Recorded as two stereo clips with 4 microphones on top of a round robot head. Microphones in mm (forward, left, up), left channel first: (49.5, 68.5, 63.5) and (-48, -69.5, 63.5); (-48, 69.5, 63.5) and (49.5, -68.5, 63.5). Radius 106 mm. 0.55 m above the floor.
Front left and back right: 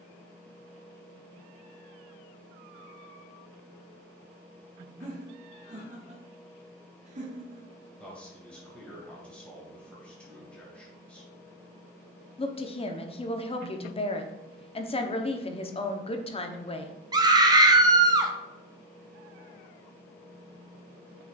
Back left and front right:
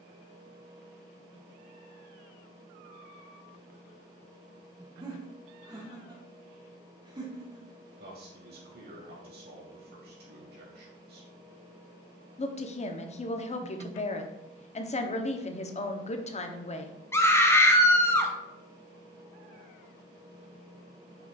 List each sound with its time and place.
5.0 s laughter: 110° right, 1.4 m
8.0 s a man speaking: 30° right, 2.5 m
12.4 s a woman speaking: 95° left, 0.9 m
17.1 s a scream: 170° right, 1.2 m